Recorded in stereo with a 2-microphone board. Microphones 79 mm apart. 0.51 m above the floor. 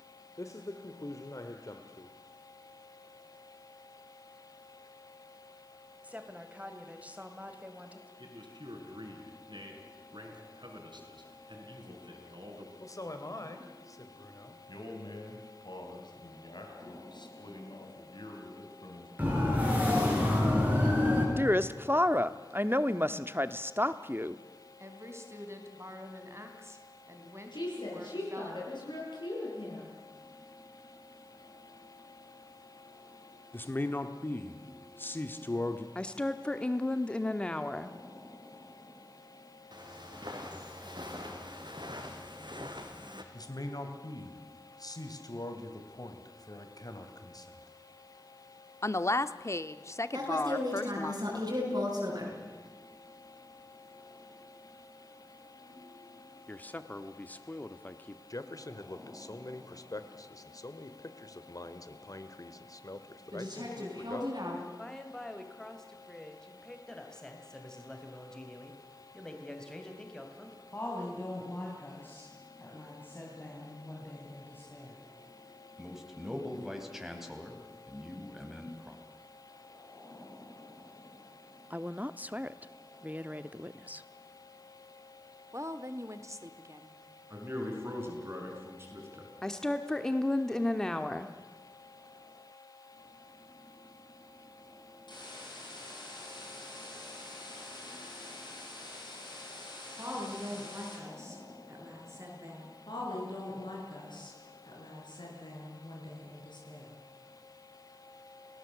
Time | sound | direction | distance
0.4 | a man speaking | 45° left (ahead or behind) | 1.7 m
6.0 | a woman speaking | 20° right (ahead or behind) | 2.5 m
8.2 | a man speaking | 80° right | 5 m
12.8 | a man speaking | 45° left (ahead or behind) | 3 m
14.7 | a man speaking | 75° left (ahead or behind) | 4 m
19.2 | a siren | 20° right (ahead or behind) | 8 m
21.4 | a woman speaking | 30° right (ahead or behind) | 0.8 m
24.8 | a woman speaking | 35° right (ahead or behind) | 3.5 m
27.5 | a woman speaking | 80° left | 9 m
33.5 | a man speaking | 30° left (ahead or behind) | 1.4 m
36.0 | a woman speaking | 15° left (ahead or behind) | 1.1 m
39.7 | footsteps | 65° right (ahead or behind) | 5.5 m
43.3 | a man speaking | 55° left (ahead or behind) | 3 m
48.8 | a woman speaking | 40° left (ahead or behind) | 0.8 m
50.1 | a woman speaking | 55° right (ahead or behind) | 8.5 m
56.5 | a man speaking | 20° left (ahead or behind) | 1.1 m
58.3 | a man speaking | 50° left (ahead or behind) | 1.7 m
63.3 | a woman speaking | 60° right (ahead or behind) | 5 m
64.8 | a woman speaking | 5° left (ahead or behind) | 2.5 m
66.9 | a man speaking | 10° left (ahead or behind) | 3 m
70.7 | a woman speaking | 25° left (ahead or behind) | 4.5 m
75.8 | a man speaking | 5° right (ahead or behind) | 3 m
81.7 | a woman speaking | 20° right (ahead or behind) | 0.6 m
85.5 | a woman speaking | 40° right (ahead or behind) | 1.4 m
87.3 | a man speaking | 30° right (ahead or behind) | 5.5 m
89.4 | a woman speaking | 10° left (ahead or behind) | 1.2 m
95.1 | a hiss | 70° left (ahead or behind) | 6.5 m
100.0 | a woman speaking | 40° right (ahead or behind) | 6.5 m
102.9 | a woman speaking | 80° left | 7.5 m